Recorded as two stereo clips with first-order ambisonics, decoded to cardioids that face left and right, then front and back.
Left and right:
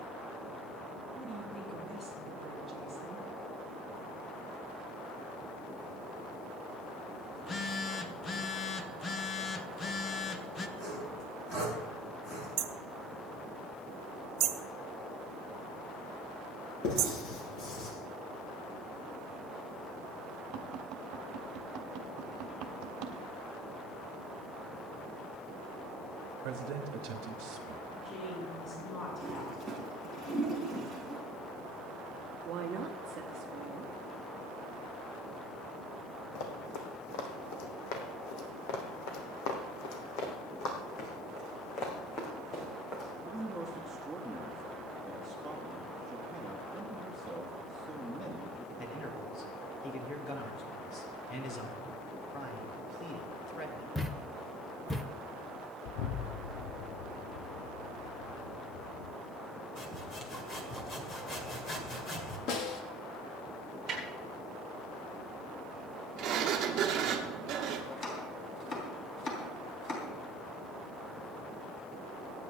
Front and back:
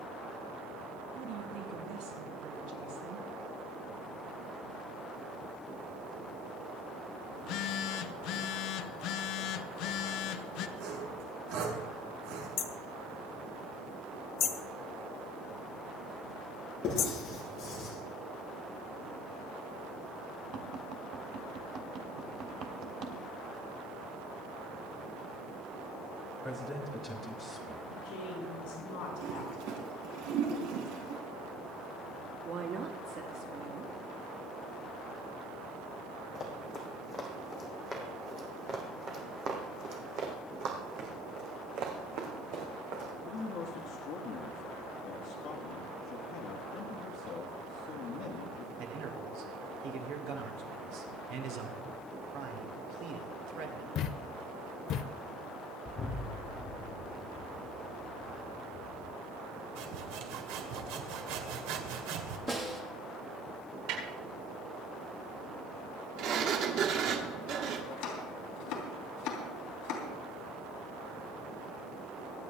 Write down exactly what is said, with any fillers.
What do you think of this, Brother Jason? President attempting to speak. Jane is not happy. Why not, said the Squire. One of the most extraordinary facts that Scotland should have under herself so many. At intervals, he could hear Gunnar's voice and his own, crying, pleading, threatening.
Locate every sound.
1.1 s a woman speaking: 175° left, 4.5 m
7.3 s a phone buzzing: 25° left, 0.8 m
10.8 s sawing: 155° left, 7.5 m
12.6 s hammering: 55° right, 1.0 m
16.8 s writing: 60° left, 5.5 m
20.5 s tapping: 130° right, 1.5 m
26.4 s a man speaking: 90° right, 1.3 m
27.9 s a woman speaking: 20° left, 8.5 m
29.2 s a toilet flushing: straight behind, 3 m
32.5 s a woman speaking: 130° right, 1.2 m
36.4 s running footsteps: 70° left, 2.5 m; by 43.1 s 155° left, 4 m
43.2 s a man speaking: 5° left, 1.3 m
48.8 s a man speaking: 150° left, 2 m
54.0 s a thud: 10° left, 0.5 m
55.9 s an explosion: 65° left, 0.8 m
59.8 s sawing: 160° left, 1.7 m
62.5 s a snare drum: 95° left, 1.4 m
63.9 s a snare drum: 165° right, 8 m
66.2 s a sliding door: 135° right, 1.6 m
67.9 s chopping: 30° left, 3.5 m